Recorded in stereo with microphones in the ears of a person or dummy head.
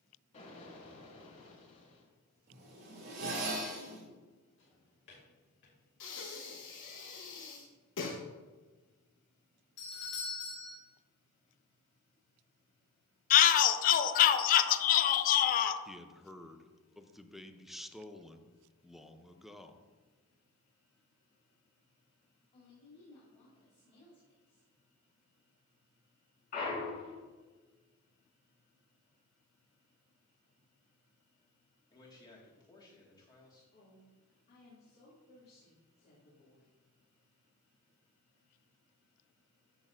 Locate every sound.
0.3 s an explosion: 35° left (ahead or behind), 3.5 m
2.5 s a zipper: 50° right (ahead or behind), 3.5 m
4.6 s a drawer: 60° left (ahead or behind), 2.5 m
6.0 s breathing: 60° left (ahead or behind), 1.1 m
9.8 s a doorbell: 85° left, 3 m
13.3 s a shout: 45° left (ahead or behind), 0.7 m
15.8 s a man speaking: centre (ahead or behind), 0.7 m
22.5 s a woman speaking: 30° left (ahead or behind), 4 m
26.5 s a clunk: 40° left (ahead or behind), 2.5 m
31.9 s a man speaking: 20° left (ahead or behind), 1.7 m
33.7 s a woman speaking: 45° left (ahead or behind), 2.5 m